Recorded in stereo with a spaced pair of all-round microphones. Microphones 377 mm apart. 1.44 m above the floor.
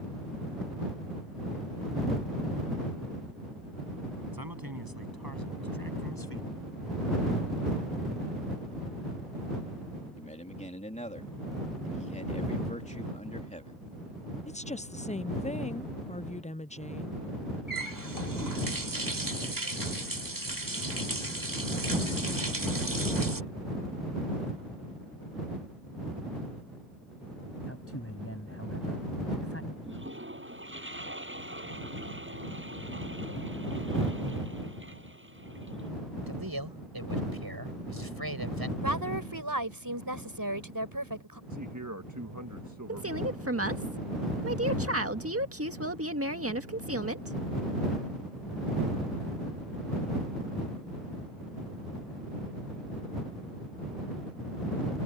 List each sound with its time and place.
4.3 s a man speaking: 70° right (ahead or behind); by 6.5 s 65° right (ahead or behind)
10.2 s a man speaking: 20° left (ahead or behind)
14.5 s a woman speaking: 20° left (ahead or behind)
17.7 s a running tap: 60° right (ahead or behind)
27.6 s a man speaking: 35° left (ahead or behind)
29.8 s a toilet flushing: 30° right (ahead or behind)
36.3 s a man speaking: 70° right (ahead or behind)
38.8 s a woman speaking: 60° right (ahead or behind)
41.5 s a man speaking: 50° right (ahead or behind)
42.9 s a woman speaking: 40° right (ahead or behind)